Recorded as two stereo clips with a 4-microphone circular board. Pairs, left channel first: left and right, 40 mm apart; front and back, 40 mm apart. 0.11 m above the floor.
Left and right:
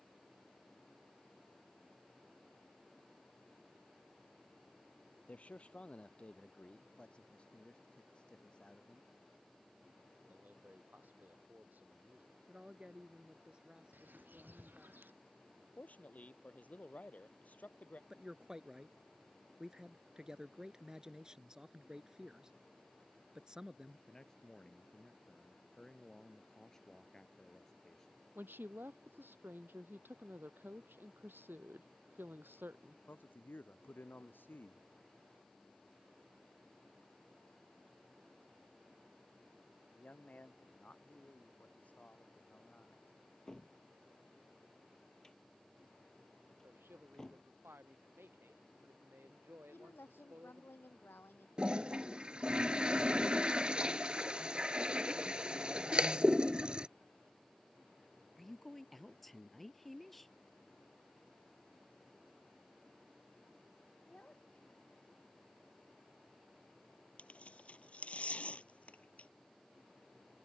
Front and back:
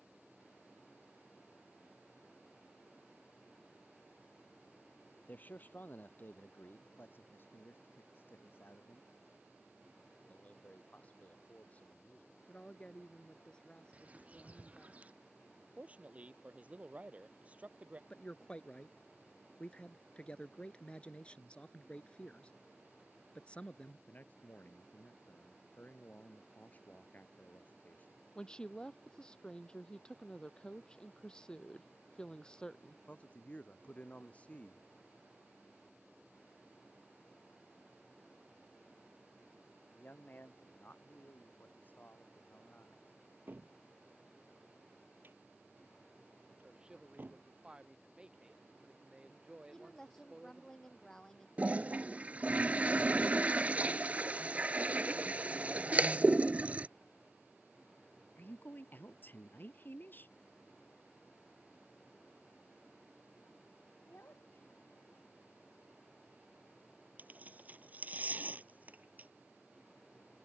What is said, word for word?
They're sure strong enough, David agreed, flexing his fingers to kick the stiffness out of them. Although very possibly afford some music. But I'll get even with this rascal's flying back. Fortunately for his little rider, he struck the ground. But you're quite right. We've had together great imaginations, often great fears. But some of them... The next morning, he met her, hurrying along the posh walk after a recitation. When she left with the stranger, he took another coach and pursued, feeling certain. Felt it the years I put in on the sea. The young man could not believe what he saw with his own eyes. So chivalry would require me to vacate, but if you may enjoy it once left him grumbling and growling. Are you going out tonight, Hamish?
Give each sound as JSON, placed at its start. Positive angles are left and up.
{"t": 5.3, "sound": "a man speaking", "azimuth_deg": 40}
{"t": 10.3, "sound": "a man speaking", "azimuth_deg": -45}
{"t": 12.5, "sound": "a woman speaking", "azimuth_deg": -45}
{"t": 13.9, "sound": "a bird", "azimuth_deg": -125}
{"t": 15.8, "sound": "a man speaking", "azimuth_deg": 135}
{"t": 18.1, "sound": "a man speaking", "azimuth_deg": -30}
{"t": 24.1, "sound": "a man speaking", "azimuth_deg": 15}
{"t": 28.4, "sound": "a woman speaking", "azimuth_deg": -65}
{"t": 33.1, "sound": "a man speaking", "azimuth_deg": 55}
{"t": 39.9, "sound": "a man speaking", "azimuth_deg": 40}
{"t": 43.5, "sound": "a cupboard door", "azimuth_deg": 165}
{"t": 46.6, "sound": "a man speaking", "azimuth_deg": -110}
{"t": 49.7, "sound": "a woman speaking", "azimuth_deg": 75}
{"t": 51.6, "sound": "a toilet flushing", "azimuth_deg": -145}
{"t": 58.4, "sound": "a woman speaking", "azimuth_deg": 5}
{"t": 64.0, "sound": "a child speaking", "azimuth_deg": 30}
{"t": 67.2, "sound": "tearing paper", "azimuth_deg": 145}